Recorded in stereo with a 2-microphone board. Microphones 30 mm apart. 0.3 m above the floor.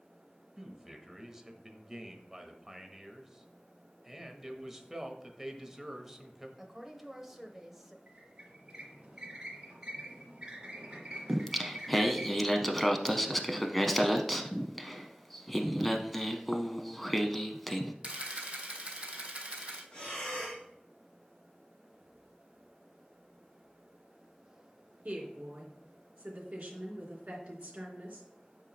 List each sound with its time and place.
0.6 s a man speaking: 15° right (ahead or behind), 1.0 m
6.6 s a woman speaking: 5° right (ahead or behind), 1.0 m
8.1 s a squeak: 30° right (ahead or behind), 3.5 m
11.3 s singing: 5° left (ahead or behind), 0.7 m
18.0 s a camera shutter: 35° right (ahead or behind), 1.8 m
19.9 s breathing: 35° left (ahead or behind), 4 m
25.1 s a woman speaking: 45° right (ahead or behind), 3 m